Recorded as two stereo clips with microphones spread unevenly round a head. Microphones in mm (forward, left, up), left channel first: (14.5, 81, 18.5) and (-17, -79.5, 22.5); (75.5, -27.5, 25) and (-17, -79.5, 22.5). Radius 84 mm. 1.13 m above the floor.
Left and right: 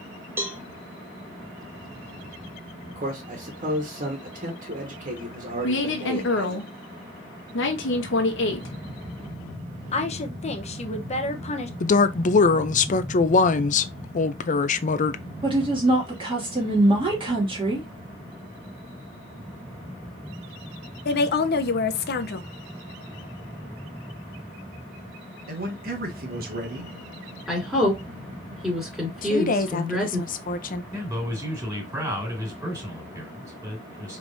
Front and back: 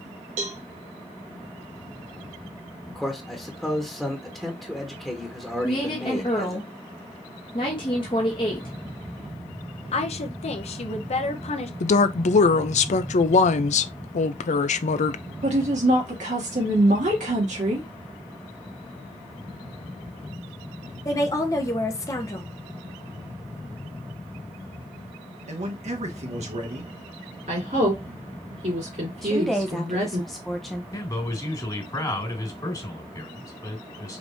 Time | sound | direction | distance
0.4 | a cowbell | straight behind | 1.2 m
3.0 | a man speaking | 55° right | 1.4 m
5.6 | a woman speaking | 85° left | 1.0 m
9.9 | a woman speaking | 30° left | 0.9 m
11.8 | a woman speaking | 35° left | 0.5 m
15.4 | a woman speaking | 160° right | 2 m
21.1 | a woman speaking | 95° left | 0.7 m
25.5 | a man speaking | 140° right | 1.4 m
27.5 | a woman speaking | 175° left | 3 m
29.2 | a woman speaking | 120° left | 0.7 m
30.9 | a man speaking | 25° right | 2 m